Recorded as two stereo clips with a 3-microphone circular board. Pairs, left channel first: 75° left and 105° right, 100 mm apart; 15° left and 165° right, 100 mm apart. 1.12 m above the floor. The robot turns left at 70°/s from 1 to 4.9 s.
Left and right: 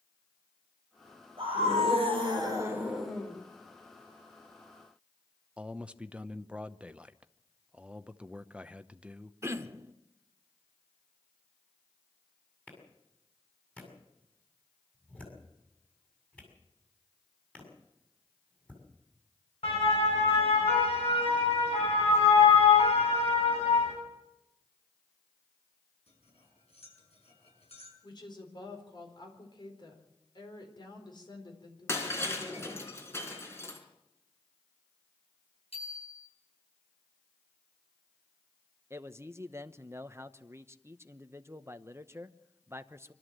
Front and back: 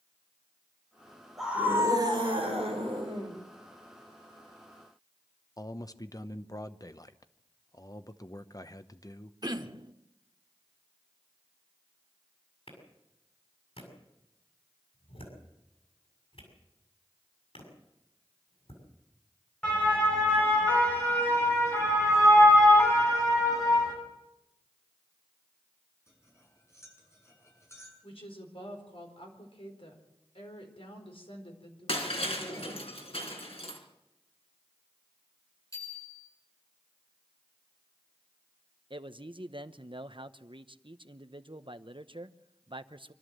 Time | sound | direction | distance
1.4 | a scream | 75° right | 5 m
5.6 | a man speaking | 30° right | 0.8 m
9.4 | throat clearing | 155° right | 0.9 m
12.7 | a clap | straight ahead | 6.5 m
19.6 | a siren | 95° left | 7 m
26.1 | cutlery clinking | 75° left | 7 m
28.0 | a woman speaking | 35° left | 4.5 m
31.9 | breaking glass | 10° left | 4 m
35.7 | a bicycle bell | 70° left | 9 m
38.9 | a man speaking | 160° right | 0.9 m